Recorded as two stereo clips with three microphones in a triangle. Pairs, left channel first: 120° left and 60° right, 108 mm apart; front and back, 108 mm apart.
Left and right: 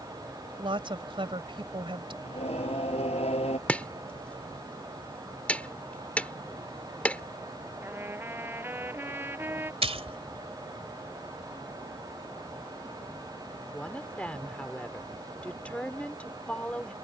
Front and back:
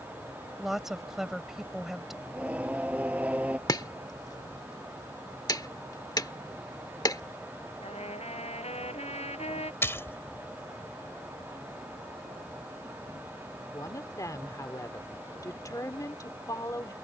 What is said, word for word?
lots of clever people have done. One of them, however, determined to follow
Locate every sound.
0.6 s a woman speaking: 90° right
2.2 s singing: 105° left
3.7 s chopping: 45° left
7.8 s a trumpet: 10° left
9.8 s a splash: 65° right
13.7 s a woman speaking: 45° left